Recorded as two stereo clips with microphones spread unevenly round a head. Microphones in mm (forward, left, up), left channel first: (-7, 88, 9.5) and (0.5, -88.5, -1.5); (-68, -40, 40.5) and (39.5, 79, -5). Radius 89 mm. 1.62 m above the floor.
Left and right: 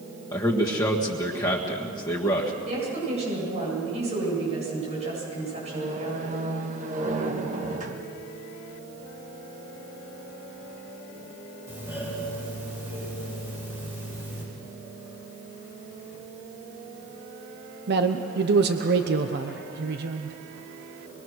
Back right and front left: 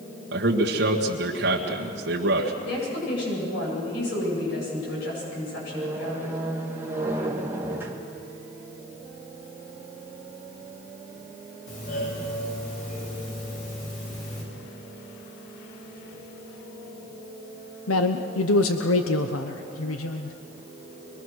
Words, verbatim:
I heard the shouts of their captains. They rushed. The explication of one will easily lead us into a just conception of the other. Madam, you do us a great deal of honor, he rejoined.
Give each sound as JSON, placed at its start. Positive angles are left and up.
{"t": 0.3, "sound": "a man speaking", "azimuth_deg": 25, "distance_m": 1.6}
{"t": 2.6, "sound": "a woman speaking", "azimuth_deg": -145, "distance_m": 9.0}
{"t": 5.7, "sound": "a squeak", "azimuth_deg": -35, "distance_m": 1.4}
{"t": 11.7, "sound": "a doorbell", "azimuth_deg": -165, "distance_m": 7.0}
{"t": 17.9, "sound": "a man speaking", "azimuth_deg": -120, "distance_m": 0.9}